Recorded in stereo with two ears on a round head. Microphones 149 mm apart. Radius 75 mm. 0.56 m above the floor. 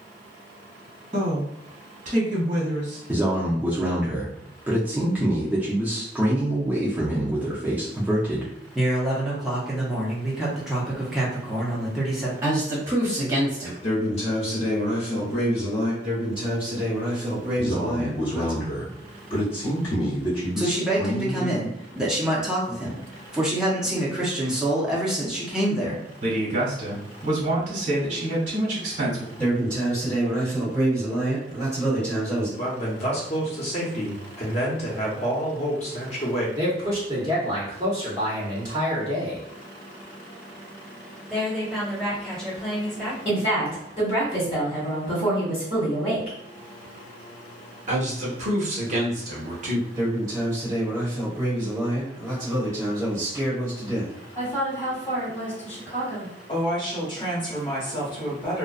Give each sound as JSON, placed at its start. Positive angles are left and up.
{"t": 1.1, "sound": "a woman speaking", "side_deg": -45, "distance_m": 1.7}
{"t": 3.1, "sound": "a man speaking", "side_deg": -10, "distance_m": 0.6}
{"t": 8.8, "sound": "a man speaking", "side_deg": 0, "distance_m": 0.8}
{"t": 12.4, "sound": "a man speaking", "side_deg": -15, "distance_m": 1.0}
{"t": 13.8, "sound": "a man speaking", "side_deg": 40, "distance_m": 1.3}
{"t": 16.0, "sound": "a man speaking", "side_deg": -30, "distance_m": 1.5}
{"t": 17.6, "sound": "a man speaking", "side_deg": 30, "distance_m": 1.5}
{"t": 20.6, "sound": "a man speaking", "side_deg": -5, "distance_m": 0.7}
{"t": 26.2, "sound": "a man speaking", "side_deg": -45, "distance_m": 1.6}
{"t": 29.4, "sound": "a man speaking", "side_deg": 5, "distance_m": 1.5}
{"t": 32.6, "sound": "a man speaking", "side_deg": 40, "distance_m": 0.9}
{"t": 36.6, "sound": "a man speaking", "side_deg": -25, "distance_m": 1.3}
{"t": 41.3, "sound": "a woman speaking", "side_deg": 5, "distance_m": 1.5}
{"t": 43.2, "sound": "a woman speaking", "side_deg": 35, "distance_m": 1.6}
{"t": 47.9, "sound": "a man speaking", "side_deg": -45, "distance_m": 0.9}
{"t": 49.9, "sound": "a man speaking", "side_deg": -20, "distance_m": 1.2}
{"t": 54.4, "sound": "a woman speaking", "side_deg": 10, "distance_m": 1.7}
{"t": 56.5, "sound": "a woman speaking", "side_deg": 30, "distance_m": 1.2}